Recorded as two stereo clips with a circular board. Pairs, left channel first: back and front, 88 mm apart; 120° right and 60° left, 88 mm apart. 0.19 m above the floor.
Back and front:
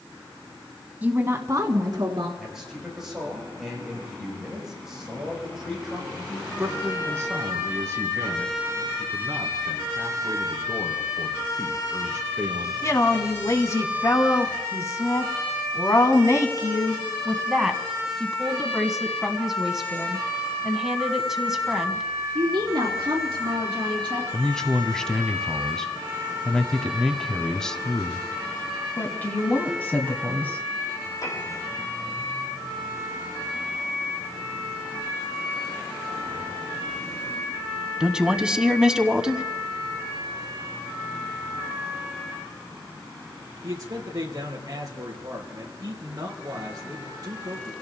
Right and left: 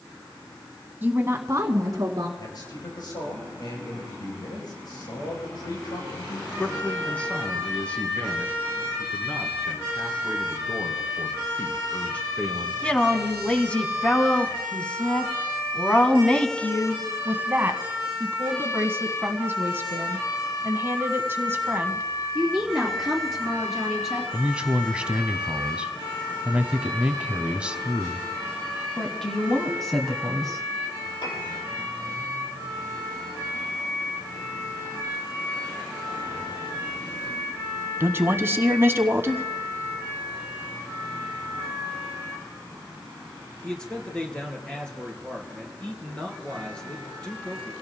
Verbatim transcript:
You were not by when I told Mom. And Stephen saw, and in a few minutes saw the tree trunk rippling and silently as he vanished. He could not have been halfway to the door before the thief urged Phelan. "Get on, you lazy fellow," he said, "or I'll make you." With that, he pulled the bracelet from his waistband and handed it to his friend. "You need not come tomorrow, Johnny Chuck." A mutual understanding follows, and I think it may carry us through. "What do you want?" said the voice. "Don't you want to see her, Mister Walton?" He had spent the day down at Asbury Park and had eaten not wisely, but too quickly.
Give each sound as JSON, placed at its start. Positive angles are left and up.
{"t": 1.0, "sound": "a woman speaking", "azimuth_deg": 40, "distance_m": 1.1}
{"t": 2.4, "sound": "a man speaking", "azimuth_deg": -85, "distance_m": 9.5}
{"t": 6.6, "sound": "a man speaking", "azimuth_deg": -50, "distance_m": 2.5}
{"t": 12.8, "sound": "a woman speaking", "azimuth_deg": 170, "distance_m": 1.5}
{"t": 17.2, "sound": "a woman speaking", "azimuth_deg": 80, "distance_m": 1.5}
{"t": 22.4, "sound": "a woman speaking", "azimuth_deg": -25, "distance_m": 4.0}
{"t": 24.3, "sound": "a man speaking", "azimuth_deg": 110, "distance_m": 1.0}
{"t": 29.0, "sound": "a woman speaking", "azimuth_deg": 165, "distance_m": 1.4}
{"t": 31.2, "sound": "a piano", "azimuth_deg": -135, "distance_m": 7.0}
{"t": 38.0, "sound": "a man speaking", "azimuth_deg": 70, "distance_m": 1.1}
{"t": 43.6, "sound": "a man speaking", "azimuth_deg": -45, "distance_m": 3.5}